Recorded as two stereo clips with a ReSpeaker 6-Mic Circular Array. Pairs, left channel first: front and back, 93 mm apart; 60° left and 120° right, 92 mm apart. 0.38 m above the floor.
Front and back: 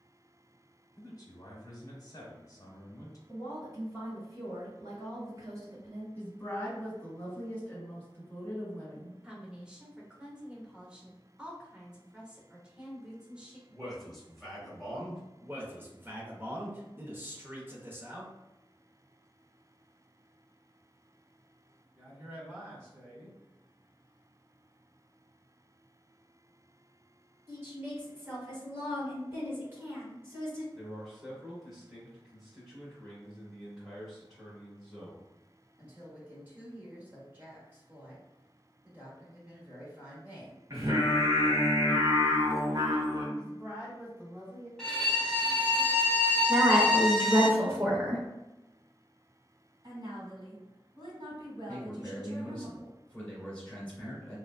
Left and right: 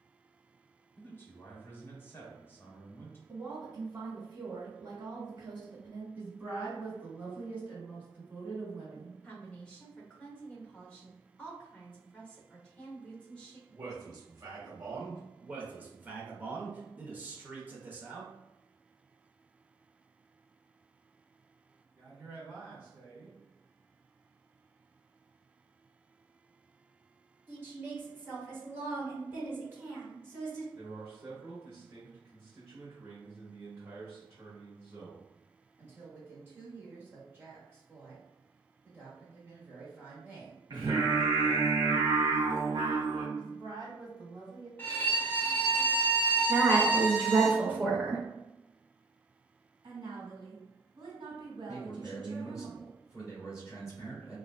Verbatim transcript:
Hitherto I have risen at seven, summer and winter. The wall that confines the fjord, like all of the coast of the peninsula, is bribed with the loveliest and most devoted of women. Combination for cleansing and polishing all kinds of russet or tan boots and shoes. Worthless vagabond. Worthless vagabond. Did the streets at this out? Got here at last, eh? Each makes itself as long and thin as it can, so as to... There are several distinct constituent rings in the entire Saturnian zone. Until within two years of Jack's flight, the doctor had been in very fine pain. Bride was the loveliest... That was dreadful for her. And now, Lily, will it not be well that you should do... For they were as transparent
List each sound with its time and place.
1.0 s a man speaking: 5° left, 1.0 m
3.3 s a woman speaking: 145° right, 1.8 m
6.2 s a woman speaking: 55° right, 1.5 m
9.2 s a woman speaking: 120° left, 0.9 m
13.7 s a man speaking: 90° right, 1.3 m
15.4 s a man speaking: 160° right, 0.8 m
21.9 s a man speaking: 165° right, 1.4 m
27.5 s a woman speaking: 150° right, 1.3 m
30.7 s a man speaking: 90° right, 1.2 m
35.8 s a woman speaking: 145° right, 1.2 m
40.7 s singing: 135° right, 1.6 m
43.4 s a woman speaking: 115° right, 1.6 m
44.8 s a violin: 75° left, 0.8 m
46.5 s a woman speaking: 170° right, 0.9 m
49.8 s a woman speaking: 140° right, 1.8 m
51.7 s a man speaking: 60° left, 1.5 m